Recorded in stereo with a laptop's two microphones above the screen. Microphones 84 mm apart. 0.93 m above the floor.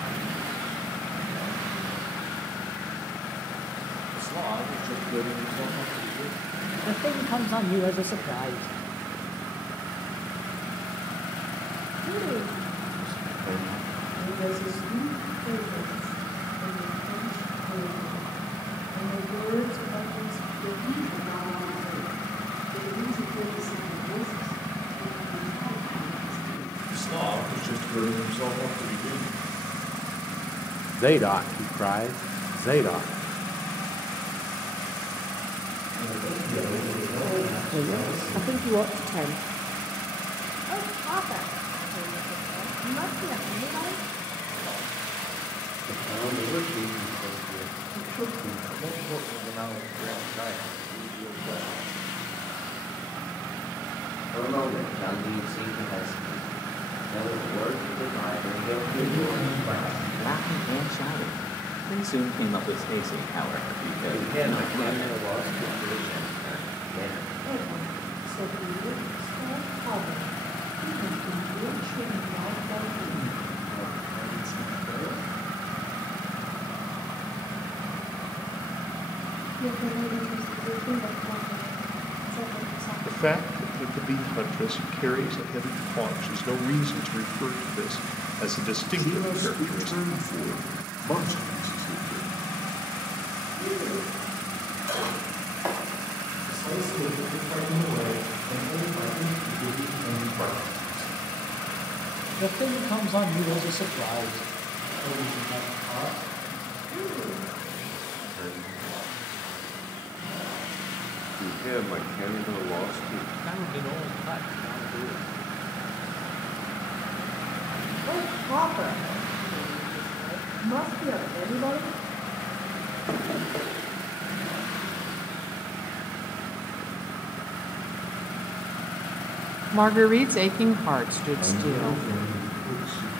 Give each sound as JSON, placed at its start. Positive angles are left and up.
{"t": 4.2, "sound": "a man speaking", "side_deg": -25, "distance_m": 1.0}
{"t": 6.8, "sound": "a man speaking", "side_deg": 20, "distance_m": 0.6}
{"t": 12.1, "sound": "a man speaking", "side_deg": -60, "distance_m": 0.8}
{"t": 14.2, "sound": "a woman speaking", "side_deg": 40, "distance_m": 5.0}
{"t": 20.6, "sound": "a woman speaking", "side_deg": 50, "distance_m": 5.5}
{"t": 26.9, "sound": "a man speaking", "side_deg": -5, "distance_m": 4.5}
{"t": 31.0, "sound": "a man speaking", "side_deg": 25, "distance_m": 0.6}
{"t": 36.0, "sound": "a man speaking", "side_deg": -70, "distance_m": 6.5}
{"t": 37.7, "sound": "a woman speaking", "side_deg": -35, "distance_m": 0.6}
{"t": 40.7, "sound": "a woman speaking", "side_deg": -15, "distance_m": 0.8}
{"t": 45.9, "sound": "a man speaking", "side_deg": 25, "distance_m": 5.0}
{"t": 48.7, "sound": "a man speaking", "side_deg": 10, "distance_m": 0.9}
{"t": 54.3, "sound": "a man speaking", "side_deg": 15, "distance_m": 4.0}
{"t": 58.9, "sound": "a man speaking", "side_deg": -35, "distance_m": 3.5}
{"t": 60.2, "sound": "a man speaking", "side_deg": 40, "distance_m": 1.2}
{"t": 64.1, "sound": "a man speaking", "side_deg": -25, "distance_m": 3.0}
{"t": 67.5, "sound": "a woman speaking", "side_deg": -75, "distance_m": 4.0}
{"t": 73.0, "sound": "a man speaking", "side_deg": 55, "distance_m": 4.0}
{"t": 79.6, "sound": "a woman speaking", "side_deg": 10, "distance_m": 6.5}
{"t": 83.0, "sound": "a man speaking", "side_deg": 10, "distance_m": 0.6}
{"t": 89.0, "sound": "a man speaking", "side_deg": 35, "distance_m": 1.6}
{"t": 93.6, "sound": "a man speaking", "side_deg": -85, "distance_m": 4.0}
{"t": 94.9, "sound": "dishes clattering", "side_deg": -40, "distance_m": 4.5}
{"t": 96.5, "sound": "a man speaking", "side_deg": -60, "distance_m": 7.0}
{"t": 99.5, "sound": "a man speaking", "side_deg": -75, "distance_m": 5.5}
{"t": 102.4, "sound": "a man speaking", "side_deg": 80, "distance_m": 1.4}
{"t": 105.0, "sound": "a man speaking", "side_deg": -55, "distance_m": 3.0}
{"t": 106.9, "sound": "a man speaking", "side_deg": -55, "distance_m": 4.5}
{"t": 111.4, "sound": "a man speaking", "side_deg": 40, "distance_m": 0.9}
{"t": 113.5, "sound": "a man speaking", "side_deg": 0, "distance_m": 0.7}
{"t": 118.1, "sound": "a woman speaking", "side_deg": -60, "distance_m": 1.7}
{"t": 123.1, "sound": "knocking", "side_deg": 30, "distance_m": 4.0}
{"t": 129.7, "sound": "a woman speaking", "side_deg": -20, "distance_m": 0.6}
{"t": 131.4, "sound": "a man speaking", "side_deg": -10, "distance_m": 5.0}